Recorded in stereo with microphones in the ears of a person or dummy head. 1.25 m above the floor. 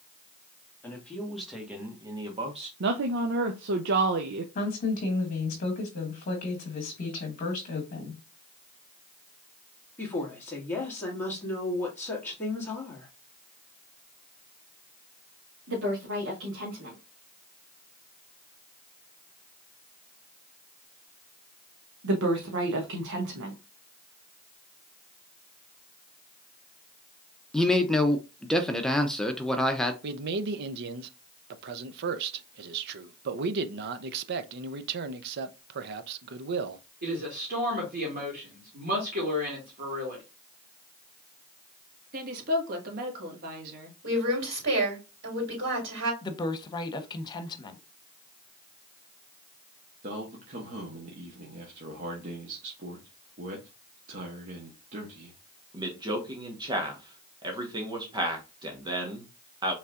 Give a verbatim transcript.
An appeal was taken in the above... Nothing on earth so jolly. If Constantine Levine spoke as though the floodgates of his speech had burst open. Before I say yes, I must know what such things are. The birthright of contentment. The birthright of contentment. He made no definite answer to what I had... We had made the Indians a present first, it is true, but we did not expect any return except, perhaps, goodwill. It is a storm of the emotions, muscular in its virility. Sandy spoke like a medical advisor. We have room to spare, and would be glad to have... The birthright of contentment. Donald would come home in the evening after a hard day's sport, wet, tired, and dirty. Amid joking and chaff, everything was packed, and then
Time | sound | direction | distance
0.8 | a man speaking | 10° left (ahead or behind) | 1.6 m
2.8 | a woman speaking | 60° right (ahead or behind) | 0.6 m
4.5 | a woman speaking | 45° left (ahead or behind) | 1.9 m
10.0 | a woman speaking | 10° left (ahead or behind) | 2.0 m
15.7 | a woman speaking | 75° right (ahead or behind) | 1.8 m
22.0 | a woman speaking | 70° right (ahead or behind) | 1.0 m
27.5 | a man speaking | 5° left (ahead or behind) | 0.6 m
30.0 | a man speaking | 60° right (ahead or behind) | 0.6 m
37.0 | a woman speaking | 55° right (ahead or behind) | 1.9 m
42.1 | a woman speaking | 50° right (ahead or behind) | 1.6 m
44.0 | a woman speaking | 65° right (ahead or behind) | 3 m
46.2 | a woman speaking | 25° left (ahead or behind) | 1.0 m
50.0 | a man speaking | 45° right (ahead or behind) | 1.0 m
55.7 | a man speaking | 25° right (ahead or behind) | 1.1 m